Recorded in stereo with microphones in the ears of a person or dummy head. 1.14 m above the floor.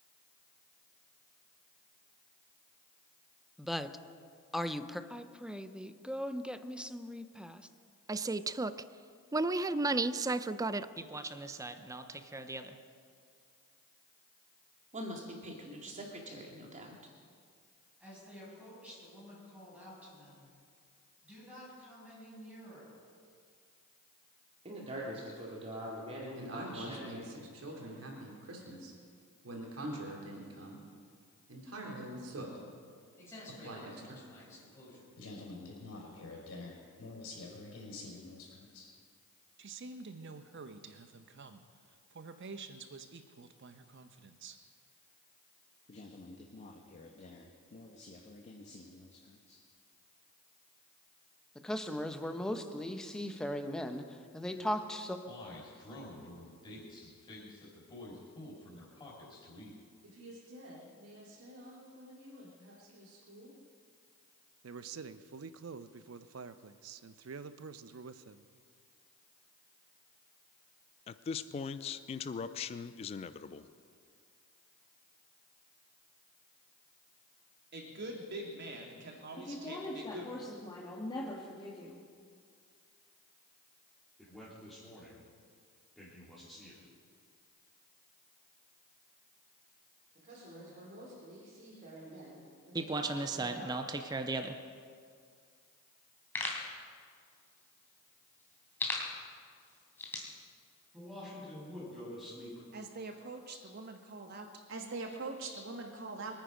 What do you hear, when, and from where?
3.6 s a woman speaking: centre (ahead or behind), 0.7 m
5.1 s a woman speaking: centre (ahead or behind), 0.7 m
8.1 s a woman speaking: 15° right (ahead or behind), 0.5 m
11.0 s a man speaking: 15° right (ahead or behind), 0.8 m
14.9 s a woman speaking: 40° right (ahead or behind), 2 m
18.0 s a woman speaking: 5° right (ahead or behind), 8 m
24.6 s a man speaking: 30° right (ahead or behind), 2 m
26.4 s a man speaking: 85° right, 3 m
33.2 s a man speaking: 20° left (ahead or behind), 7.5 m
35.2 s a man speaking: 85° left, 4.5 m
39.6 s a woman speaking: 65° right (ahead or behind), 1.0 m
45.9 s a man speaking: 35° left (ahead or behind), 1.3 m
51.5 s a man speaking: centre (ahead or behind), 0.9 m
55.3 s a man speaking: 25° left (ahead or behind), 5 m
60.0 s a woman speaking: 80° right, 2.5 m
64.6 s a man speaking: 75° right (ahead or behind), 0.7 m
71.1 s a man speaking: 30° left (ahead or behind), 0.5 m
77.7 s a woman speaking: 60° right (ahead or behind), 2.5 m
79.4 s a woman speaking: 20° left (ahead or behind), 1.8 m
84.2 s a man speaking: centre (ahead or behind), 2.5 m
90.2 s a man speaking: 40° right (ahead or behind), 3.5 m
92.8 s a man speaking: 20° right (ahead or behind), 0.5 m
96.3 s a pop: 15° left (ahead or behind), 3 m
100.9 s a man speaking: centre (ahead or behind), 8 m
102.7 s a woman speaking: 50° right (ahead or behind), 1.2 m
104.7 s a woman speaking: 70° right (ahead or behind), 1.8 m